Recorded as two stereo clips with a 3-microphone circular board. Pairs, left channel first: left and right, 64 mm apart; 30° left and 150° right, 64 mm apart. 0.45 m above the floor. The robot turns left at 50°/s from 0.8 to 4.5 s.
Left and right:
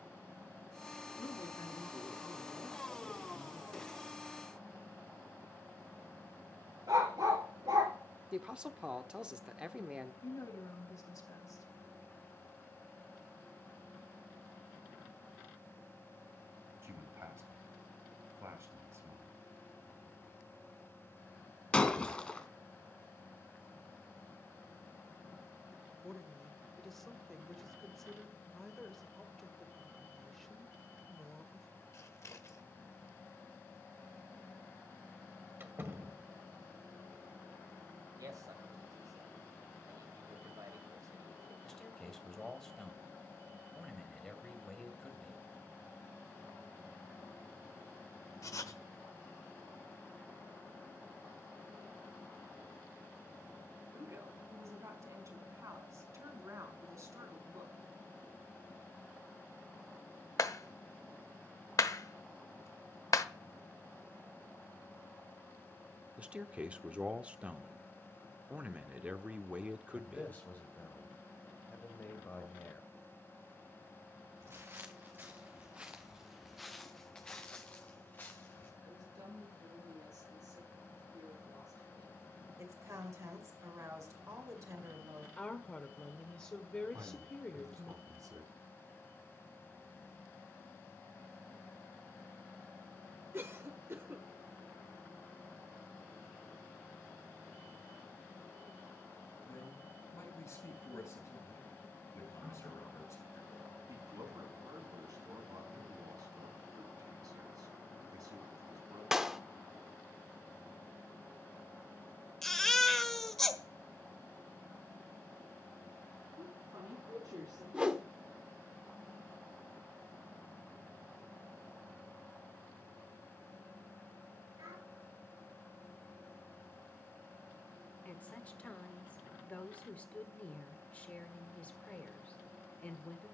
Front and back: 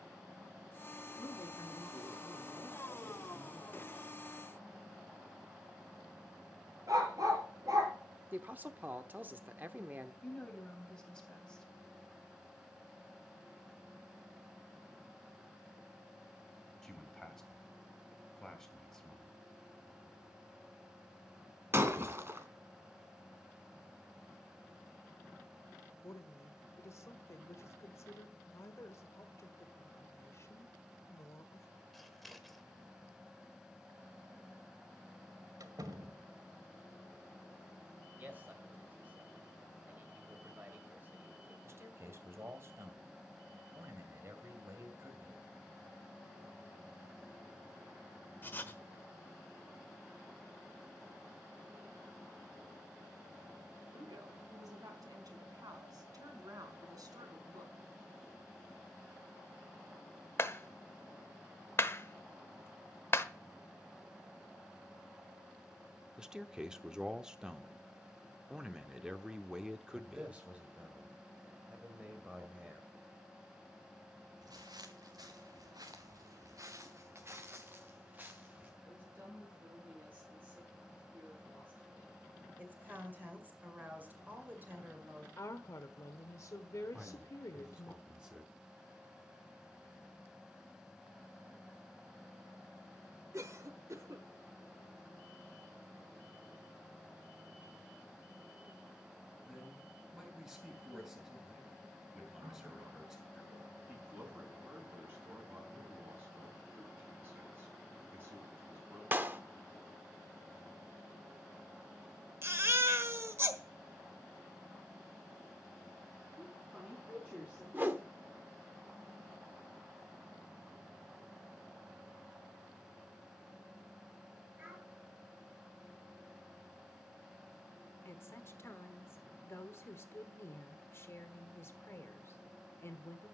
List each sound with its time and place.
1.1 s a man speaking: 75° left, 6 m; by 4.1 s 70° right, 6 m
6.9 s a dog barking: 115° right, 4 m
8.3 s a man speaking: 150° right, 0.8 m
10.2 s a woman speaking: 110° left, 3.5 m
16.8 s a man speaking: 50° right, 3 m
21.7 s breaking glass: 160° left, 1.3 m
25.9 s a woman speaking: 5° left, 1.3 m
31.9 s scissors: 120° left, 1.2 m
35.6 s a door slam: 145° right, 1.5 m
38.2 s a man speaking: 90° right, 2.5 m
41.6 s a man speaking: 170° left, 2 m
48.4 s writing: 85° left, 1.0 m
53.9 s a woman speaking: 130° right, 4.5 m
60.4 s a clap: 75° left, 1.0 m
66.2 s a man speaking: 95° right, 0.7 m
69.9 s a man speaking: 145° left, 2 m
74.4 s footsteps: 140° right, 2.5 m; by 78.7 s 140° left, 2.5 m
78.8 s a woman speaking: 90° right, 8 m
82.6 s a woman speaking: 95° right, 2 m
85.4 s a woman speaking: 25° left, 1.1 m
86.9 s a man speaking: 70° right, 3.5 m
93.3 s a cough: 130° right, 1.2 m
99.4 s a man speaking: 125° left, 5.5 m
102.4 s a running tap: 165° right, 3 m
103.9 s a man speaking: 90° right, 4.5 m
109.1 s a clap: 170° right, 0.8 m
112.4 s a baby crying: 170° left, 1.4 m
116.4 s a woman speaking: 80° right, 3.5 m
117.7 s a whoosh: 150° right, 1.2 m
124.6 s a child speaking: 85° right, 6.5 m
128.1 s a woman speaking: 35° left, 1.3 m